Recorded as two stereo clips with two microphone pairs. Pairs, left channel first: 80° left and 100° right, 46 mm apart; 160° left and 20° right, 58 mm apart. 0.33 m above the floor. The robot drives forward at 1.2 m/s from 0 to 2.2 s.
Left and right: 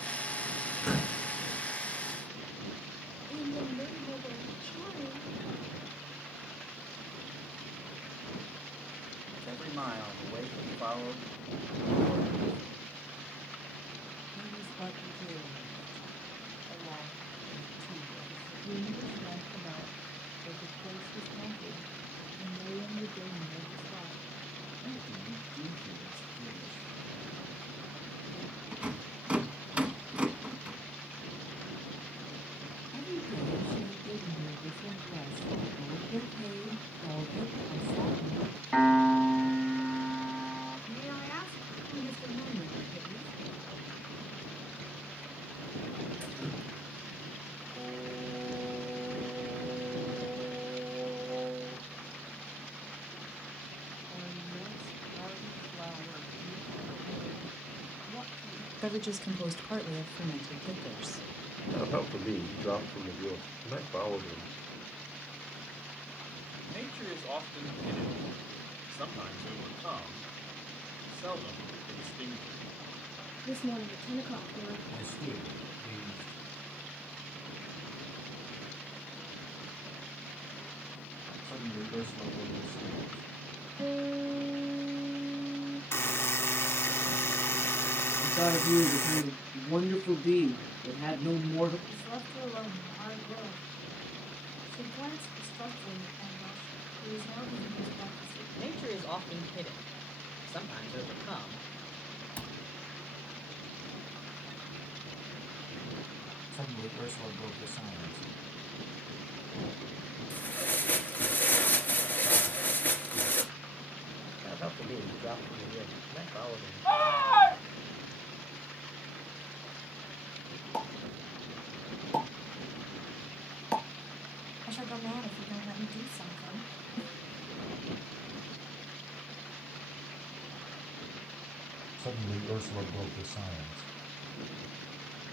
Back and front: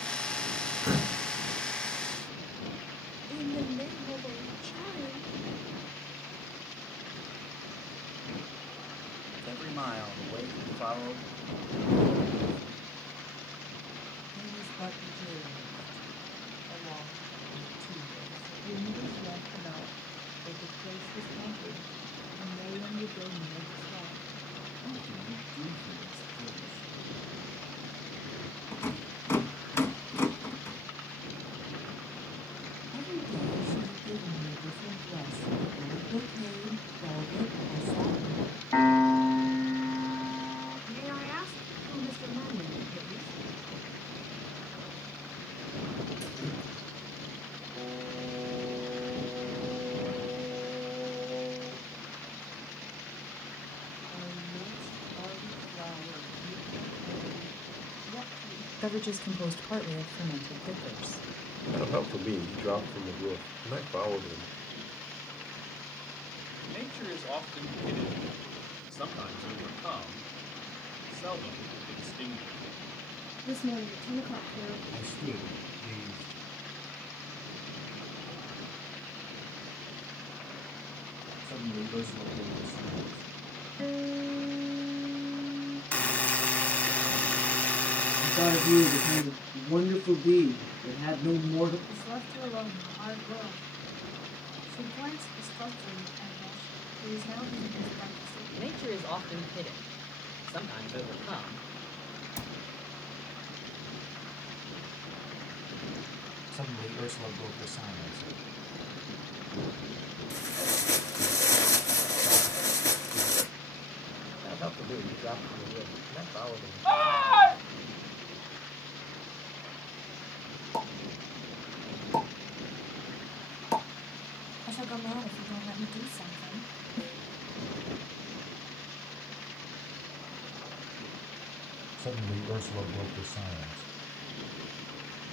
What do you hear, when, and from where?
0.8 s a door slam: straight ahead, 2.5 m
3.3 s a woman speaking: 85° left, 1.1 m
9.3 s a man speaking: 120° right, 1.2 m
14.3 s a woman speaking: 160° left, 2.5 m
18.6 s a woman speaking: straight behind, 4 m
24.8 s a man speaking: 160° right, 3 m
28.7 s a rattle: 160° right, 1.0 m
32.9 s a woman speaking: 125° left, 1.7 m
38.7 s a piano: straight behind, 3 m
40.9 s a woman speaking: 55° left, 1.3 m
46.2 s dripping: 150° left, 5 m
47.8 s singing: 120° right, 1.2 m
54.1 s a woman speaking: straight behind, 2 m
58.8 s a woman speaking: 165° right, 1.1 m
61.7 s a man speaking: 80° left, 1.0 m
66.7 s a man speaking: 130° right, 1.4 m
73.5 s a woman speaking: 155° left, 5 m
74.9 s a man speaking: 105° left, 1.8 m
81.4 s a man speaking: 125° left, 2.0 m
83.8 s a guitar: 105° right, 1.1 m
85.9 s a buzzer: 95° left, 0.9 m
88.2 s a woman speaking: 150° left, 4.5 m
91.9 s a woman speaking: 120° left, 3.5 m
98.6 s a man speaking: 125° left, 0.9 m
102.4 s a cupboard door: 135° left, 0.7 m
106.5 s a man speaking: 75° left, 1.6 m
110.3 s tearing paper: 130° left, 2.5 m
114.4 s a man speaking: 170° right, 1.3 m
116.8 s a scream: 105° left, 3 m
120.7 s a pop: 145° left, 2.0 m
124.6 s a woman speaking: 165° right, 1.8 m
127.0 s a snare drum: 155° left, 5 m
132.0 s a man speaking: 65° right, 1.4 m